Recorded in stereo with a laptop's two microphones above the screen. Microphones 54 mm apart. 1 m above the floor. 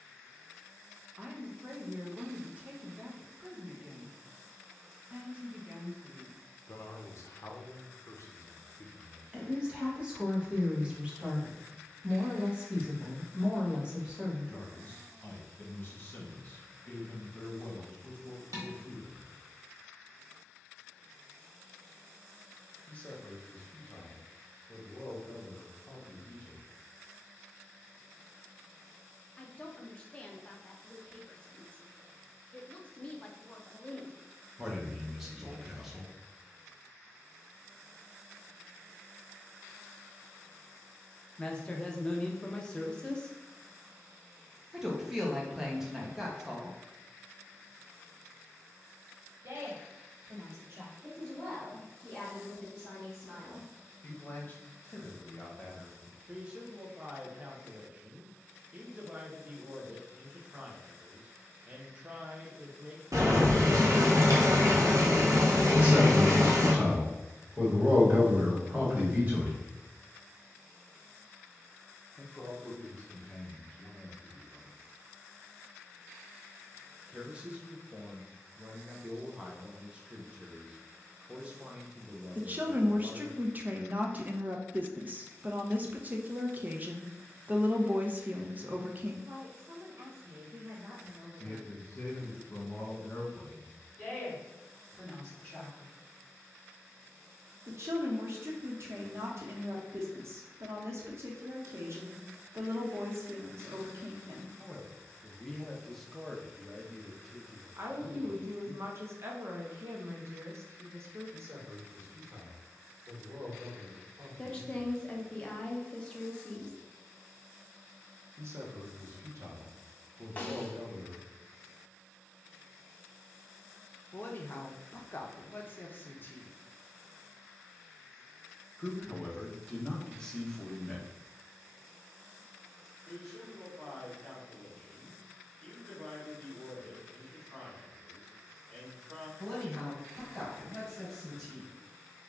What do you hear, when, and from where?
1.2 s a woman speaking: 25° right (ahead or behind), 0.7 m
6.7 s a man speaking: 55° left (ahead or behind), 0.6 m
9.3 s a woman speaking: 20° right (ahead or behind), 1.0 m
14.5 s a man speaking: 35° left (ahead or behind), 1.0 m
18.5 s dishes clattering: 85° right, 1.1 m
22.9 s a man speaking: 30° left (ahead or behind), 1.0 m
29.4 s a woman speaking: 20° left (ahead or behind), 0.5 m
34.6 s a man speaking: 5° right (ahead or behind), 0.8 m
41.4 s a man speaking: 15° left (ahead or behind), 0.7 m
44.7 s a woman speaking: 10° right (ahead or behind), 0.6 m
49.4 s a woman speaking: 50° right (ahead or behind), 1.4 m
51.0 s a woman speaking: 5° left (ahead or behind), 1.5 m
54.0 s a man speaking: 35° left (ahead or behind), 1.0 m
56.3 s a man speaking: 20° right (ahead or behind), 0.6 m
63.1 s boiling: 80° right, 0.8 m
65.7 s a man speaking: 35° right (ahead or behind), 1.4 m
72.2 s a man speaking: 30° left (ahead or behind), 0.7 m
77.1 s a man speaking: 20° right (ahead or behind), 0.7 m
82.3 s a woman speaking: 30° right (ahead or behind), 0.5 m
89.2 s a woman speaking: 50° right (ahead or behind), 0.8 m
91.4 s a man speaking: 45° left (ahead or behind), 1.0 m
94.0 s a woman speaking: 30° left (ahead or behind), 1.9 m
97.7 s a woman speaking: 50° right (ahead or behind), 1.0 m
104.6 s a man speaking: 5° left (ahead or behind), 0.7 m
107.8 s a woman speaking: 55° right (ahead or behind), 0.7 m
111.3 s a man speaking: 50° right (ahead or behind), 1.3 m
114.4 s a woman speaking: 20° left (ahead or behind), 0.6 m
118.4 s a man speaking: 55° right (ahead or behind), 0.8 m
120.4 s a snare drum: 30° left (ahead or behind), 0.6 m
124.1 s a woman speaking: 35° left (ahead or behind), 0.6 m
128.8 s a man speaking: 10° left (ahead or behind), 0.7 m
133.1 s a man speaking: 5° left (ahead or behind), 1.6 m
139.4 s a woman speaking: 5° left (ahead or behind), 1.8 m